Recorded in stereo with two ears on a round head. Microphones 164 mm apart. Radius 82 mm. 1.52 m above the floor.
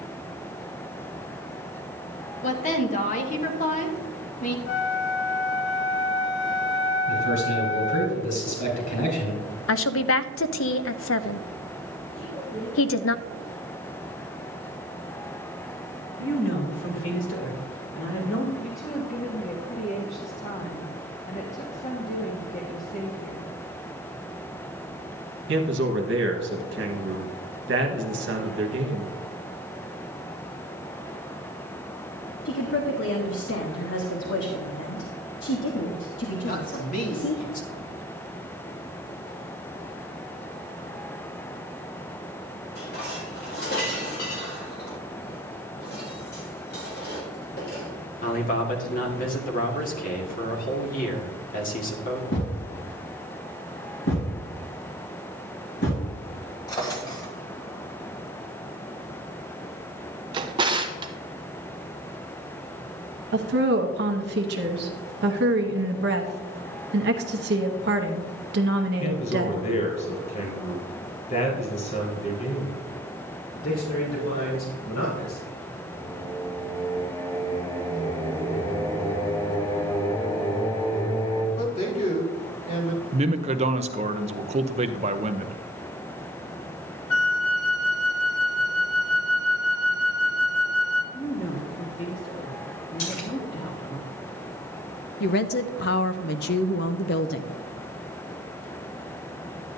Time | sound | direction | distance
2.4 | a woman speaking | 40° left (ahead or behind) | 1.3 m
4.7 | a flute | 70° left (ahead or behind) | 0.7 m
7.1 | a man speaking | 50° left (ahead or behind) | 5 m
9.7 | a woman speaking | 80° left | 0.5 m
12.2 | a woman speaking | 35° left (ahead or behind) | 4 m
16.2 | a man speaking | 75° left (ahead or behind) | 2.5 m
18.6 | a woman speaking | 35° left (ahead or behind) | 1.5 m
25.5 | a man speaking | 70° right (ahead or behind) | 1.3 m
32.5 | a woman speaking | 70° left (ahead or behind) | 1.2 m
36.4 | a man speaking | 45° left (ahead or behind) | 2.0 m
42.8 | dishes clattering | 60° left (ahead or behind) | 5 m
48.2 | a man speaking | 50° left (ahead or behind) | 1.7 m
52.3 | a thud | 60° left (ahead or behind) | 4 m
56.7 | a drawer | 20° left (ahead or behind) | 1.8 m
60.3 | a drawer | 25° right (ahead or behind) | 0.7 m
63.3 | a woman speaking | 60° right (ahead or behind) | 0.9 m
69.0 | a man speaking | 45° left (ahead or behind) | 4.5 m
73.5 | a man speaking | 80° left | 3.5 m
75.9 | singing | 20° left (ahead or behind) | 2.0 m
81.6 | a man speaking | 35° left (ahead or behind) | 2.5 m
83.1 | a man speaking | 35° right (ahead or behind) | 0.6 m
87.1 | a flute | 90° left | 0.9 m
91.1 | a man speaking | 30° left (ahead or behind) | 1.3 m
93.0 | a splash | 75° left (ahead or behind) | 3.5 m
95.2 | a woman speaking | 60° left (ahead or behind) | 0.6 m